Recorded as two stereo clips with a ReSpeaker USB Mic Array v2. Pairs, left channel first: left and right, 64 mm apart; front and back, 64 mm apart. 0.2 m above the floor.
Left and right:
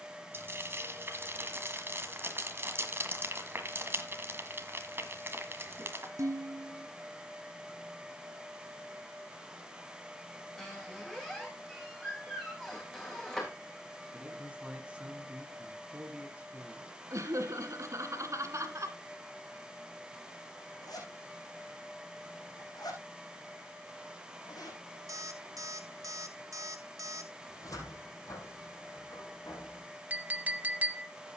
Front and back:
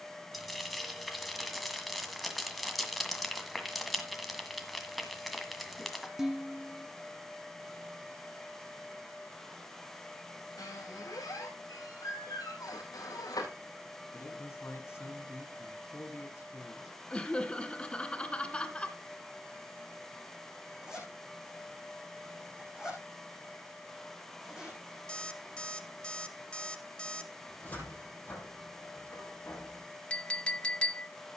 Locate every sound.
0.3 s frying: 90° right, 1.7 m
6.2 s dishes clattering: 95° right, 1.4 m
10.6 s a squeak: 10° left, 4 m
14.1 s a man speaking: 25° right, 2.5 m
17.1 s laughter: 70° right, 2 m
20.8 s a zipper: 100° left, 6 m
25.1 s an alarm clock: 75° right, 1.2 m
27.5 s a cupboard door: 65° left, 4.5 m
30.1 s a clink: 55° right, 0.6 m